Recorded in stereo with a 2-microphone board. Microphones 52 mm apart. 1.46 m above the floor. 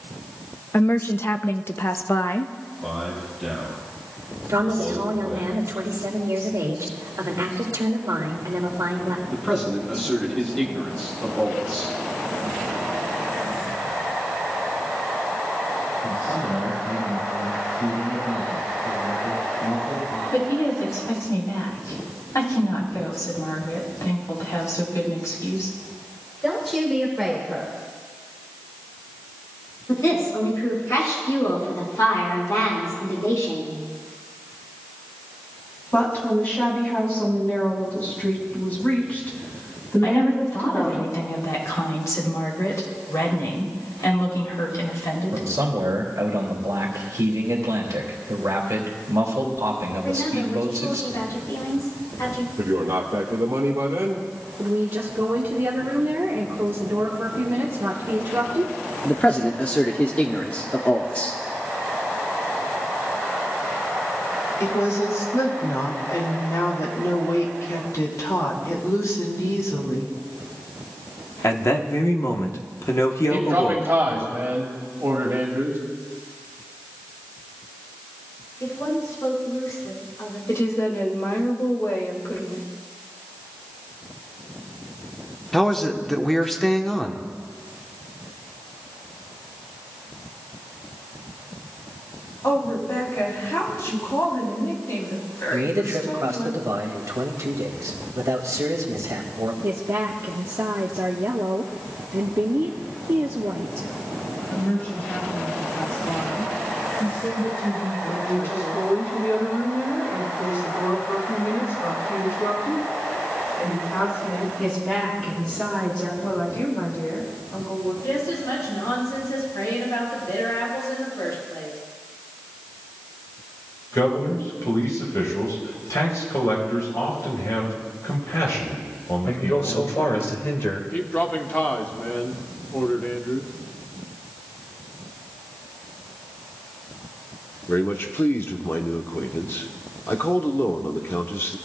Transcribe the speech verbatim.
A merchant happening to pass by. Five down. Thomas is a tall young man of twenty-seven years of age, of an active turn of mind, and of a fine black. The president asserted his ignorance of all this. But Edith expects me back. I cannot fail, said Margaret, thankful to have so good an excuse. Don't you be afraid of her. This will prove fresh fuel for the fire of Van's indignation. But when the shabby house on the narrow little street was reached, the man... I never thought of anything of that kind, said Margaret, reddening and looking hurt and offended. From somewhere out on the black, heaving Atlantic, the rapid, muffled popping of a speedboat's explosion. If you're not back with the money by then? Would we just go into the other room there and close the door for a few minutes, not to be interrupted? The president asserted his ignorance of all this. It was a slip knot, and now that no weight kept it taut, it loosened easily. At that very moment, Pinocchio awoke. Keep dropping ties, man, ordered Andrews. If one spoke loosely of it, it is an admirable way of putting it. How is it that we are staying on? Oh, Rebecca, how would you call him a nickname? We made the trip across the divide in twenty-two days, without serious mishap or... His back and sides are yellow, and beneath he is white. A merchant happening to pass by considered it to be very good. Just go into the other room there and close the door for a few minutes, not to be interrupted. And he passed me. His back and sides are more like you, my dear. Uncle Wood. Just as much nonsense as praying about the bitter apples in the first place. Governors, police officials, tax collectors often have compassion on the people. I can go so far as to hinder. Keep dropping ties, man, ordered Andrews. Very much pleased with my new acquaintance. I called alone on the Countess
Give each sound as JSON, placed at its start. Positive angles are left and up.
{"t": 0.7, "sound": "a woman speaking", "side_deg": 50, "distance_m": 0.7}
{"t": 2.8, "sound": "a man speaking", "side_deg": 15, "distance_m": 5.5}
{"t": 4.5, "sound": "a woman speaking", "side_deg": -75, "distance_m": 2.5}
{"t": 9.3, "sound": "a man speaking", "side_deg": 15, "distance_m": 4.5}
{"t": 16.0, "sound": "a man speaking", "side_deg": 85, "distance_m": 6.0}
{"t": 20.3, "sound": "a woman speaking", "side_deg": 80, "distance_m": 4.0}
{"t": 26.4, "sound": "a woman speaking", "side_deg": 0, "distance_m": 2.5}
{"t": 29.9, "sound": "a woman speaking", "side_deg": 80, "distance_m": 5.5}
{"t": 35.9, "sound": "a woman speaking", "side_deg": 35, "distance_m": 5.5}
{"t": 40.0, "sound": "a woman speaking", "side_deg": 75, "distance_m": 3.5}
{"t": 45.3, "sound": "a man speaking", "side_deg": -80, "distance_m": 2.5}
{"t": 50.0, "sound": "a woman speaking", "side_deg": 80, "distance_m": 4.5}
{"t": 52.6, "sound": "a man speaking", "side_deg": -75, "distance_m": 1.8}
{"t": 54.6, "sound": "a woman speaking", "side_deg": -45, "distance_m": 1.5}
{"t": 59.0, "sound": "a man speaking", "side_deg": 30, "distance_m": 0.8}
{"t": 64.6, "sound": "a woman speaking", "side_deg": 85, "distance_m": 3.0}
{"t": 71.4, "sound": "a man speaking", "side_deg": 70, "distance_m": 1.3}
{"t": 73.3, "sound": "a man speaking", "side_deg": -45, "distance_m": 2.5}
{"t": 78.6, "sound": "a woman speaking", "side_deg": 80, "distance_m": 5.0}
{"t": 80.5, "sound": "a woman speaking", "side_deg": 70, "distance_m": 3.0}
{"t": 85.5, "sound": "a man speaking", "side_deg": 5, "distance_m": 1.2}
{"t": 92.4, "sound": "a woman speaking", "side_deg": 65, "distance_m": 3.5}
{"t": 95.5, "sound": "a man speaking", "side_deg": -80, "distance_m": 2.5}
{"t": 99.6, "sound": "a woman speaking", "side_deg": -55, "distance_m": 0.8}
{"t": 104.5, "sound": "a woman speaking", "side_deg": 45, "distance_m": 2.0}
{"t": 108.1, "sound": "a woman speaking", "side_deg": 50, "distance_m": 7.5}
{"t": 114.6, "sound": "a woman speaking", "side_deg": 15, "distance_m": 4.0}
{"t": 116.2, "sound": "a woman speaking", "side_deg": 55, "distance_m": 5.0}
{"t": 118.0, "sound": "a woman speaking", "side_deg": 80, "distance_m": 7.5}
{"t": 124.0, "sound": "a man speaking", "side_deg": 85, "distance_m": 4.5}
{"t": 129.2, "sound": "a man speaking", "side_deg": 55, "distance_m": 1.9}
{"t": 130.9, "sound": "a man speaking", "side_deg": 35, "distance_m": 1.2}
{"t": 137.7, "sound": "a man speaking", "side_deg": 45, "distance_m": 1.0}